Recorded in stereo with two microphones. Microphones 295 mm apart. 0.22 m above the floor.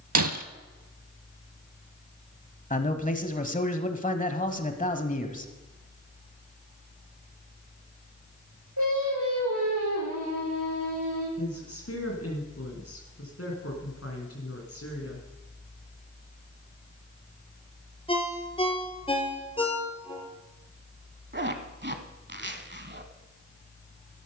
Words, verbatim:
I know places where soldiers wouldn't find that hoss in a thousand years. His sphere of influence was therefore confined to North Syria.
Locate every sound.
0.1 s breaking glass: 85° right, 0.8 m
2.7 s a man speaking: 25° left (ahead or behind), 1.1 m
8.8 s singing: 80° right, 5.5 m
11.4 s a woman speaking: 55° left (ahead or behind), 2.5 m
18.1 s a ringtone: 20° left (ahead or behind), 1.9 m
21.3 s a zipper: 35° right (ahead or behind), 1.0 m